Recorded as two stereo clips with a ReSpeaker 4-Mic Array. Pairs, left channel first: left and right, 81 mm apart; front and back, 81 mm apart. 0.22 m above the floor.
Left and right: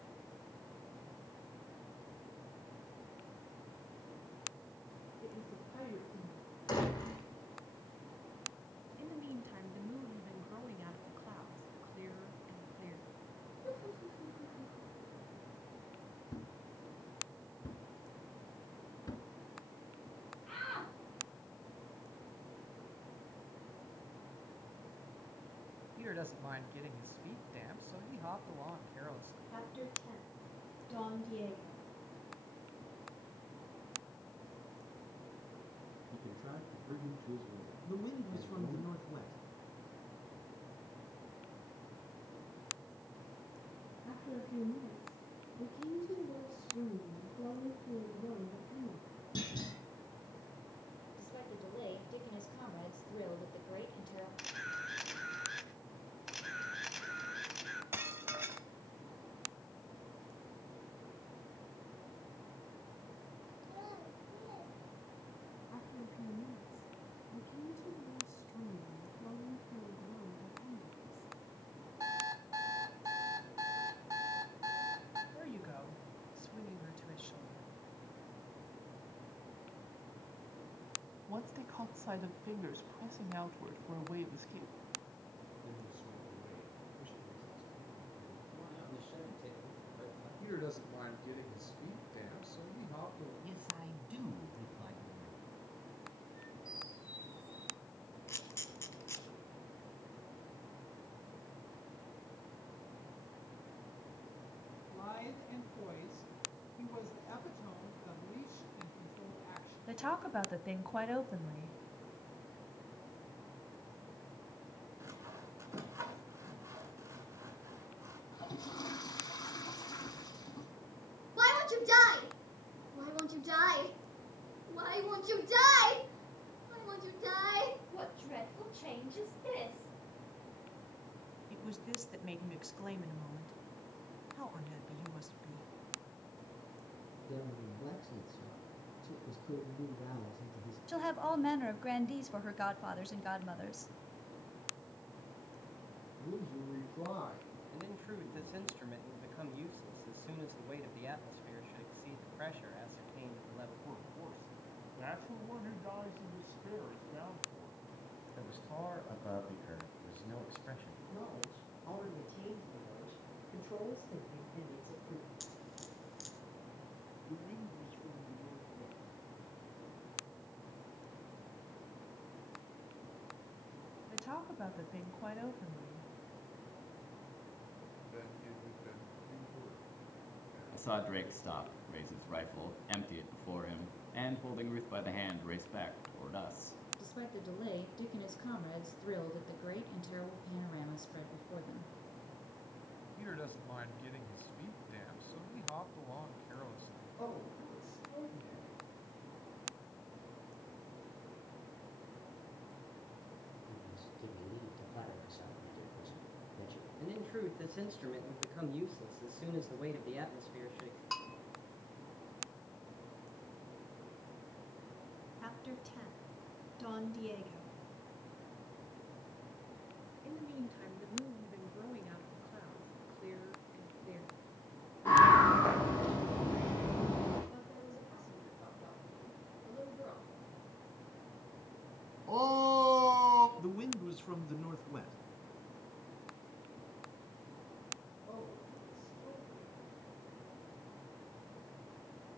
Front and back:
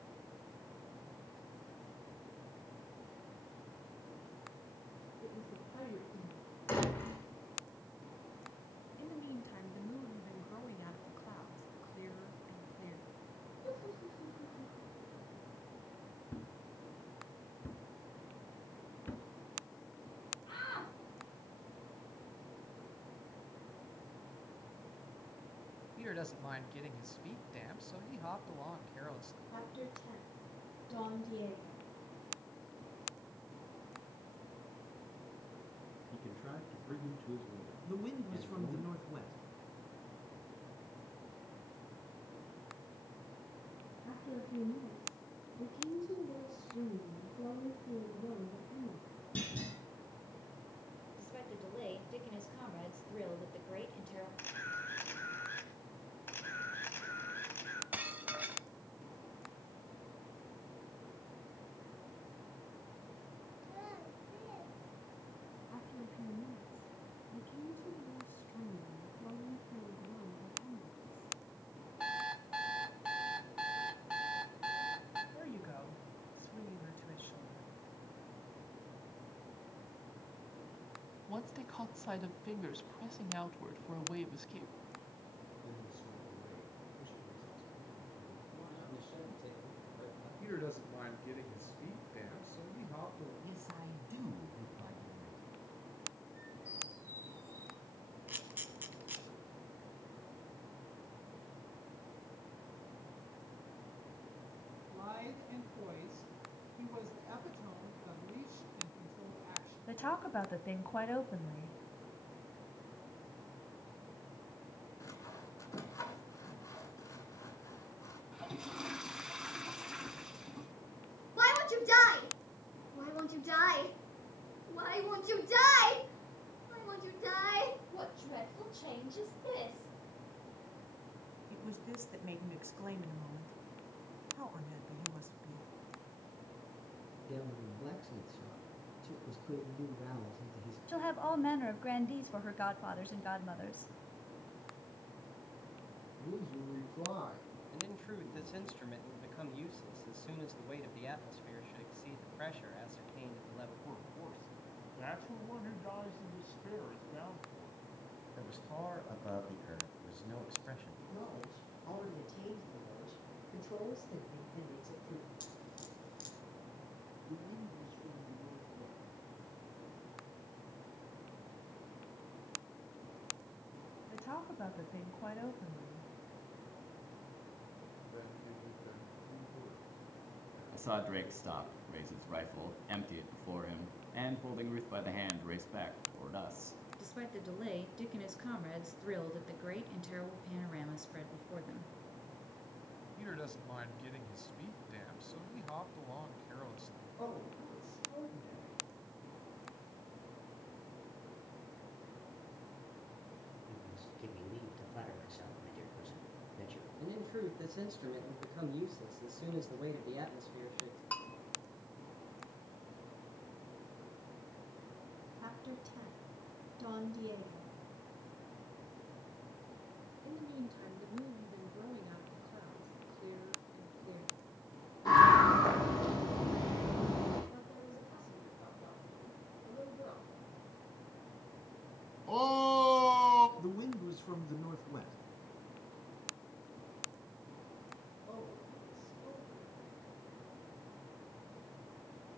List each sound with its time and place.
5.2 s a woman speaking: 30° left, 4.5 m
6.7 s a door slam: 60° left, 7.5 m
9.0 s a woman speaking: 40° right, 1.4 m
13.6 s laughter: 30° left, 7.5 m
16.3 s a thud: 60° left, 1.2 m
20.5 s a shout: 10° left, 7.5 m
26.0 s a man speaking: 75° right, 1.0 m
29.5 s a woman speaking: 20° left, 8 m
36.1 s a man speaking: 80° right, 2.5 m
37.9 s a man speaking: 90° left, 2.5 m
44.0 s a woman speaking: 40° left, 4 m
49.4 s a clunk: 65° left, 6 m
51.2 s a woman speaking: 75° left, 5.5 m
54.4 s a camera shutter: 5° right, 1.2 m
57.9 s dishes clattering: 125° right, 0.9 m
63.6 s a child speaking: 105° right, 3 m
65.7 s a woman speaking: 55° left, 1.6 m
72.0 s an alarm clock: 105° right, 1.1 m
75.3 s a woman speaking: 30° left, 1.3 m
81.3 s a woman speaking: 80° right, 1.1 m
85.6 s a man speaking: 15° right, 6.5 m
88.5 s a man speaking: 10° left, 6.5 m
90.4 s a man speaking: 60° left, 3.5 m
93.4 s a man speaking: 155° right, 1.7 m
96.3 s a squeak: 55° left, 5 m
98.3 s a camera shutter: 125° left, 1.3 m
104.9 s a woman speaking: 135° left, 2.5 m
109.9 s a woman speaking: 20° right, 1.0 m
115.0 s sawing: 40° right, 2 m
118.3 s a toilet flushing: 100° left, 1.1 m
121.4 s a shout: 50° right, 3 m
127.9 s a woman speaking: 20° left, 6 m
131.5 s a woman speaking: 170° right, 1.6 m
137.3 s a man speaking: 85° left, 3 m
140.9 s a woman speaking: 5° left, 1.0 m
146.2 s a man speaking: 25° left, 8 m
147.7 s a man speaking: 60° right, 1.0 m
153.8 s a man speaking: 55° right, 1.4 m
158.4 s a man speaking: 65° left, 1.5 m
161.1 s a man speaking: 25° left, 8.5 m
165.4 s dripping: straight ahead, 2.5 m
167.2 s a man speaking: 165° left, 4 m
174.1 s a woman speaking: 5° right, 1.3 m
178.1 s a man speaking: 10° left, 4.5 m
180.7 s a man speaking: 140° left, 1.6 m
187.0 s a woman speaking: 100° left, 3 m
193.2 s a man speaking: 70° left, 1.0 m
197.2 s a man speaking: 40° left, 7.5 m
203.7 s a man speaking: 80° left, 5 m
207.0 s a man speaking: 160° right, 3 m
211.1 s a bell: 5° left, 0.9 m
215.4 s a woman speaking: straight behind, 3 m
220.2 s a woman speaking: 160° right, 3.5 m
225.1 s a scream: 30° left, 7.5 m
227.5 s a woman speaking: 5° left, 6.5 m
232.3 s a shout: 90° right, 2.0 m
233.6 s a man speaking: 10° left, 2 m
238.3 s a man speaking: 40° left, 6.5 m